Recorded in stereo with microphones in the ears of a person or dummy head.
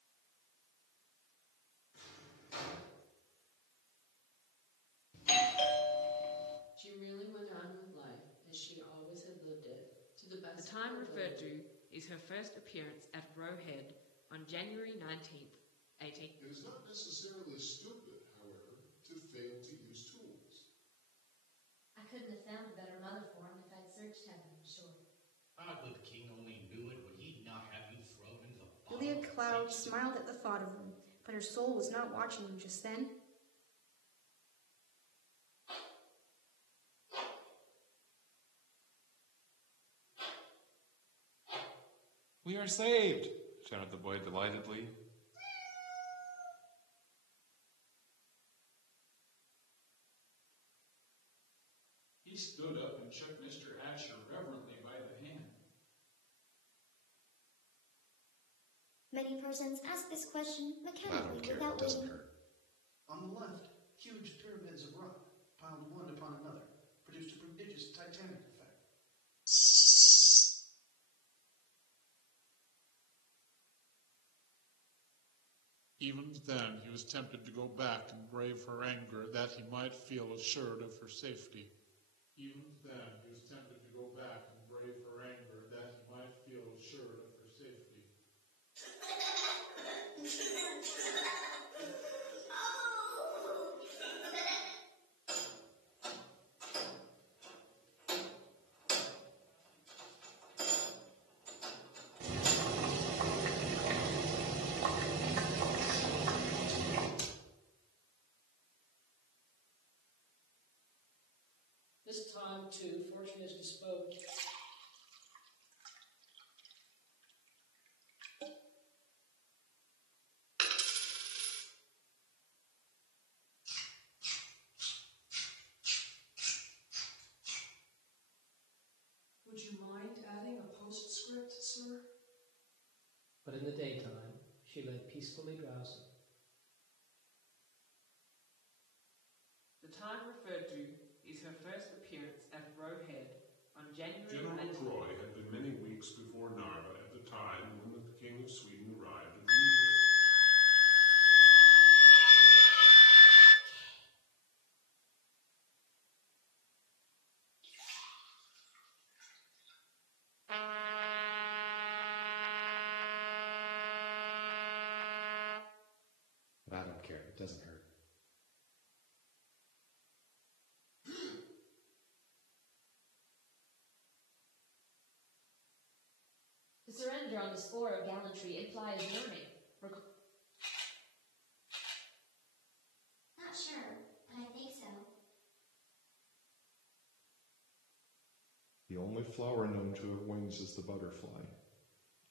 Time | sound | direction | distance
1.9 | a drawer | 60° left (ahead or behind) | 3 m
5.1 | a doorbell | 40° left (ahead or behind) | 1.0 m
6.8 | a woman speaking | 75° left (ahead or behind) | 3 m
10.6 | a woman speaking | 55° left (ahead or behind) | 0.5 m
16.4 | a man speaking | 45° left (ahead or behind) | 4.5 m
22.0 | a woman speaking | centre (ahead or behind) | 3 m
25.6 | a man speaking | 5° right (ahead or behind) | 4 m
28.9 | a woman speaking | 45° right (ahead or behind) | 1.0 m
35.7 | a zipper | 25° left (ahead or behind) | 2.5 m
42.5 | a man speaking | 25° right (ahead or behind) | 0.6 m
45.3 | a cat meowing | 75° left (ahead or behind) | 4.5 m
52.2 | a man speaking | 80° left | 2.5 m
59.1 | a woman speaking | 35° left (ahead or behind) | 0.8 m
61.0 | a man speaking | 60° right (ahead or behind) | 0.8 m
63.1 | a man speaking | 15° right (ahead or behind) | 3 m
69.5 | a rattle | 80° left | 1.8 m
76.0 | a man speaking | 80° right | 0.7 m
82.4 | a man speaking | 80° left | 2.5 m
88.8 | laughter | 5° left (ahead or behind) | 3 m
95.3 | a rattle | 5° left (ahead or behind) | 1.9 m
102.2 | boiling | 30° right (ahead or behind) | 1.3 m
107.2 | hammering | 50° left (ahead or behind) | 2.5 m
112.0 | a man speaking | 55° left (ahead or behind) | 3 m
114.1 | a splash | 30° right (ahead or behind) | 0.9 m
120.6 | a dropped coin | 30° right (ahead or behind) | 1.4 m
123.7 | chewing | 15° left (ahead or behind) | 2.5 m
129.4 | a woman speaking | 75° left (ahead or behind) | 4.5 m
133.5 | a man speaking | 15° right (ahead or behind) | 1.0 m
139.8 | a woman speaking | centre (ahead or behind) | 1.8 m
144.3 | a man speaking | 85° left | 2 m
149.5 | a flute | 35° left (ahead or behind) | 0.5 m
153.7 | whispering | 85° left | 3.5 m
157.6 | a splash | centre (ahead or behind) | 4.5 m
160.5 | a trumpet | 30° right (ahead or behind) | 0.5 m
166.7 | a man speaking | 40° left (ahead or behind) | 0.5 m
171.1 | a gasp | 75° left (ahead or behind) | 2 m
176.9 | a woman speaking | 15° left (ahead or behind) | 1.2 m
179.0 | a camera shutter | 25° left (ahead or behind) | 0.8 m
183.4 | a woman speaking | 75° left (ahead or behind) | 4.5 m
188.9 | a man speaking | 35° left (ahead or behind) | 0.6 m